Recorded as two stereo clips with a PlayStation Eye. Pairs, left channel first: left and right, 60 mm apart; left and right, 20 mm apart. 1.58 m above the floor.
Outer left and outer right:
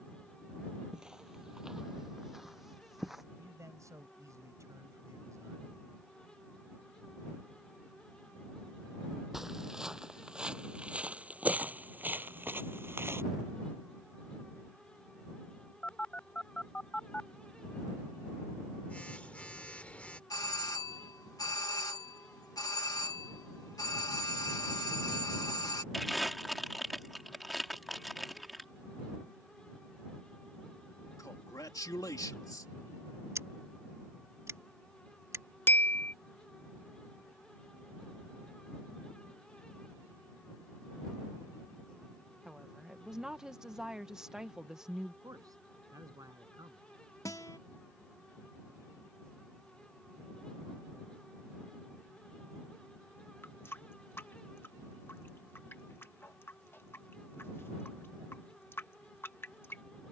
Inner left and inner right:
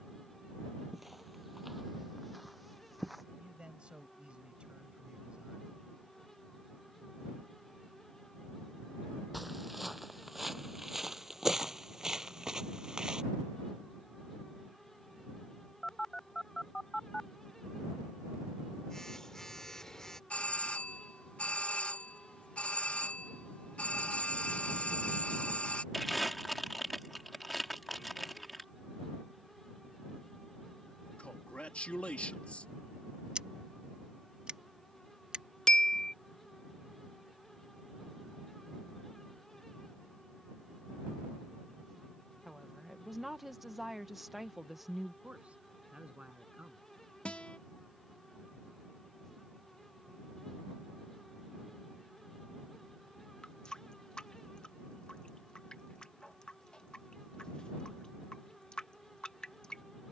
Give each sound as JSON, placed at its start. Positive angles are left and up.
{"t": 0.9, "sound": "footsteps", "side_deg": -10}
{"t": 3.4, "sound": "a man speaking", "side_deg": -55}
{"t": 9.3, "sound": "footsteps", "side_deg": -5}
{"t": 15.8, "sound": "a phone buzzing", "side_deg": 25}
{"t": 20.3, "sound": "a doorbell", "side_deg": 85}
{"t": 25.9, "sound": "crumpling", "side_deg": 0}
{"t": 31.2, "sound": "a man speaking", "side_deg": 80}
{"t": 33.4, "sound": "scissors", "side_deg": -50}
{"t": 35.7, "sound": "a bell", "side_deg": 40}
{"t": 42.5, "sound": "a woman speaking", "side_deg": -10}
{"t": 45.2, "sound": "a man speaking", "side_deg": -80}
{"t": 47.2, "sound": "a guitar", "side_deg": 60}
{"t": 53.4, "sound": "a running tap", "side_deg": 40}